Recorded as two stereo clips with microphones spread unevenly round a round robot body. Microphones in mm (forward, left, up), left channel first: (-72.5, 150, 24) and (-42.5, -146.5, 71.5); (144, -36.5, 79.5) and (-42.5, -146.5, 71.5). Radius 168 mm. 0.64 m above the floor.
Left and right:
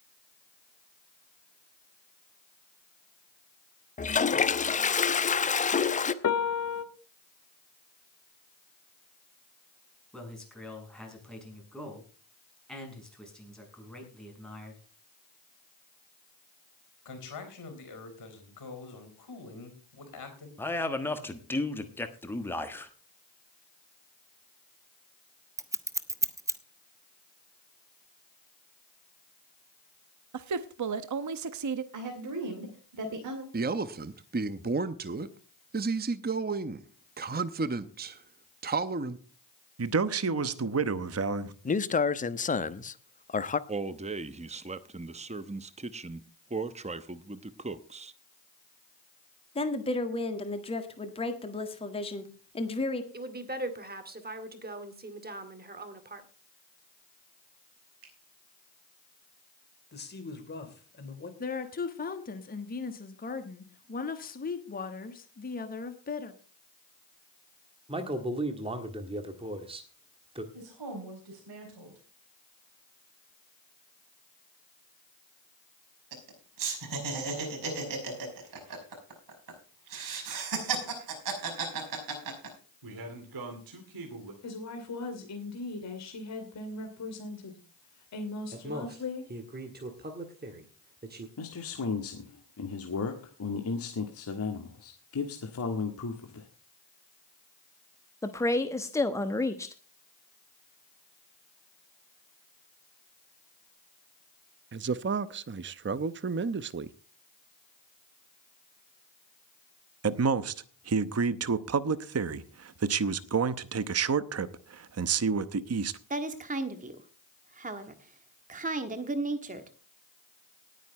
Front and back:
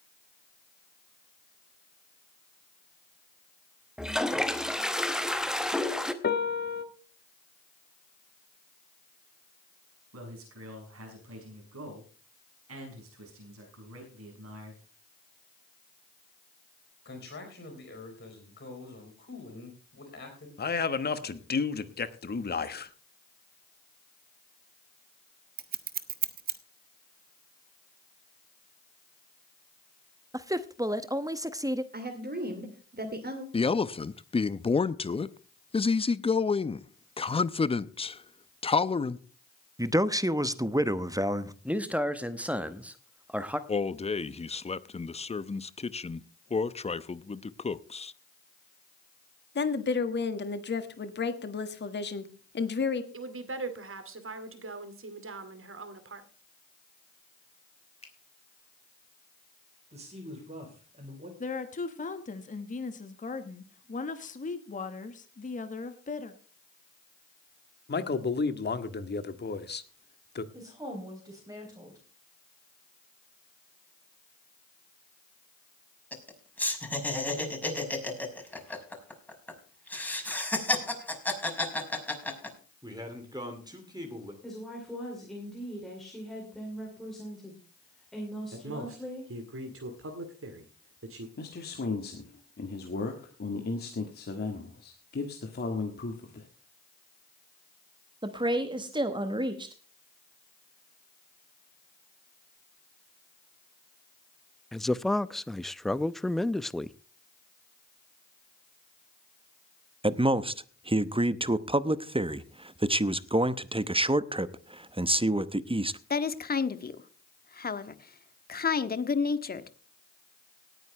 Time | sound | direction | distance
4.0 | a toilet flushing | 125° left | 0.9 m
6.2 | a piano | 70° left | 1.3 m
10.1 | a man speaking | 175° right | 6 m
17.1 | a man speaking | 80° left | 4.5 m
20.6 | a man speaking | 25° left | 1.3 m
25.6 | scissors | 170° right | 1.1 m
30.3 | a woman speaking | 80° right | 0.9 m
31.9 | a woman speaking | 110° right | 2.5 m
33.5 | a man speaking | 30° right | 0.7 m
39.8 | a man speaking | 85° right | 1.0 m
41.6 | a man speaking | 130° left | 0.9 m
43.7 | a man speaking | 15° right | 0.8 m
49.5 | a woman speaking | 40° left | 1.6 m
53.1 | a woman speaking | 145° right | 2.5 m
58.0 | a finger snap | 30° right | 4 m
59.9 | a man speaking | 145° left | 3.5 m
61.4 | a woman speaking | 65° left | 1.4 m
67.9 | a man speaking | 10° right | 1.5 m
70.5 | a woman speaking | 75° right | 4 m
76.1 | laughter | 55° right | 5.5 m
82.8 | a man speaking | 80° right | 2.5 m
84.4 | a woman speaking | 120° left | 2.5 m
88.5 | a man speaking | 145° right | 2.0 m
91.4 | a man speaking | 70° left | 1.6 m
98.2 | a woman speaking | 160° left | 1.0 m
104.7 | a man speaking | 60° right | 0.6 m
110.0 | a man speaking | 100° right | 0.9 m
116.1 | a woman speaking | 15° right | 1.3 m